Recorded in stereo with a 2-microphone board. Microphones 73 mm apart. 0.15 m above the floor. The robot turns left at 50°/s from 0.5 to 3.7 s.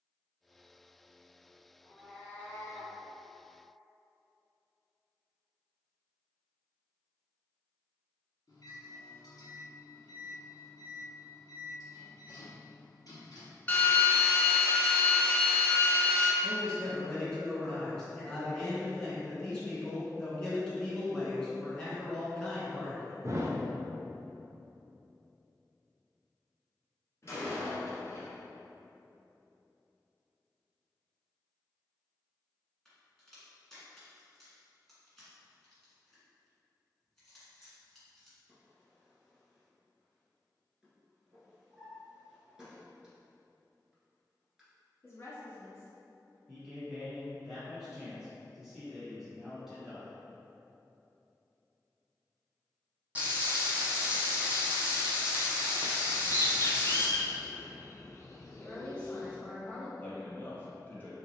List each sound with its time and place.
1.8 s a cat meowing: 170° right, 1.4 m; by 3.0 s 135° left, 1.4 m
8.5 s a microwave: 60° left (ahead or behind), 1.6 m
13.7 s a drill: 25° left (ahead or behind), 0.6 m
16.4 s a man speaking: 10° left (ahead or behind), 1.4 m
23.2 s a thud: 45° right (ahead or behind), 0.6 m
27.2 s a door slam: 40° left (ahead or behind), 1.5 m
32.9 s a crack: 5° left (ahead or behind), 1.5 m
38.5 s a drawer: 10° right (ahead or behind), 1.5 m
45.0 s a woman speaking: 35° left (ahead or behind), 1.3 m
46.5 s a man speaking: 5° right (ahead or behind), 1.2 m
53.1 s frying: 20° right (ahead or behind), 1.0 m
56.1 s a bird: 50° left (ahead or behind), 0.7 m
58.5 s a woman speaking: 20° left (ahead or behind), 1.1 m
60.0 s a man speaking: 25° left (ahead or behind), 1.1 m